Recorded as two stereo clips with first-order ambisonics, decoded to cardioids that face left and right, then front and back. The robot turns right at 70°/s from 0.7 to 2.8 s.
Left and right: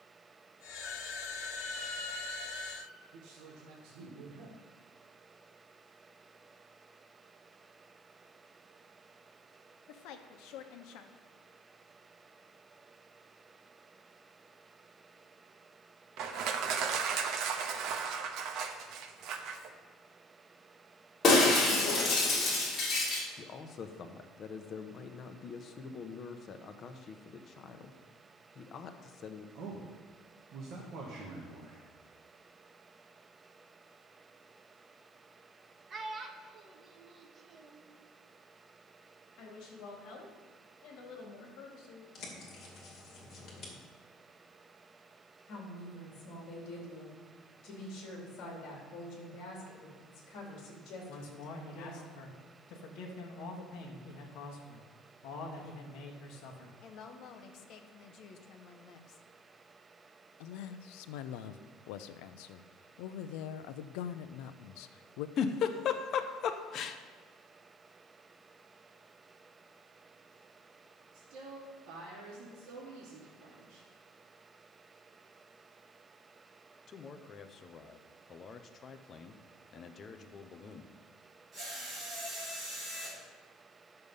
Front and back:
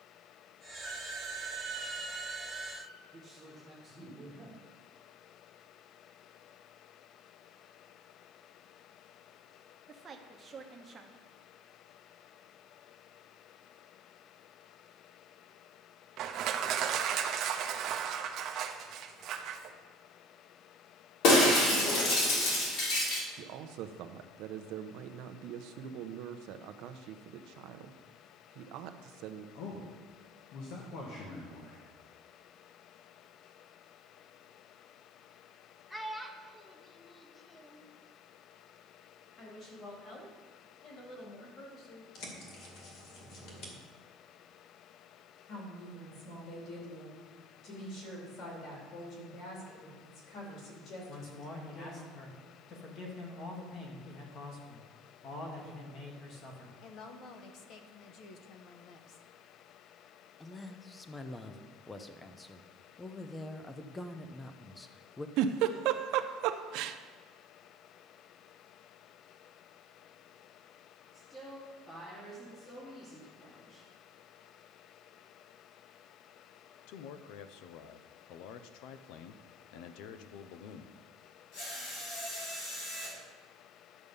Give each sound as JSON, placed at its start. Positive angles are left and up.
{"t": 0.7, "sound": "a squeak", "azimuth_deg": 155, "distance_m": 2.5}
{"t": 3.1, "sound": "a man speaking", "azimuth_deg": -95, "distance_m": 1.7}
{"t": 9.9, "sound": "a woman speaking", "azimuth_deg": 110, "distance_m": 1.1}
{"t": 16.2, "sound": "crushing", "azimuth_deg": -130, "distance_m": 0.8}
{"t": 21.2, "sound": "breaking glass", "azimuth_deg": 25, "distance_m": 3.0}
{"t": 23.4, "sound": "a man speaking", "azimuth_deg": 150, "distance_m": 0.8}
{"t": 29.6, "sound": "a man speaking", "azimuth_deg": -35, "distance_m": 1.6}
{"t": 35.9, "sound": "a child speaking", "azimuth_deg": -75, "distance_m": 0.9}
{"t": 39.4, "sound": "a woman speaking", "azimuth_deg": 50, "distance_m": 3.0}
{"t": 42.1, "sound": "a bird", "azimuth_deg": 30, "distance_m": 2.5}
{"t": 45.5, "sound": "a woman speaking", "azimuth_deg": 45, "distance_m": 3.5}
{"t": 51.1, "sound": "a man speaking", "azimuth_deg": 50, "distance_m": 1.6}
{"t": 56.8, "sound": "a woman speaking", "azimuth_deg": 45, "distance_m": 1.0}
{"t": 60.4, "sound": "a man speaking", "azimuth_deg": 75, "distance_m": 0.6}
{"t": 65.4, "sound": "a giggle", "azimuth_deg": 145, "distance_m": 0.6}
{"t": 71.1, "sound": "a woman speaking", "azimuth_deg": -65, "distance_m": 3.0}
{"t": 76.9, "sound": "a man speaking", "azimuth_deg": 25, "distance_m": 0.7}
{"t": 81.5, "sound": "a drill", "azimuth_deg": -20, "distance_m": 4.0}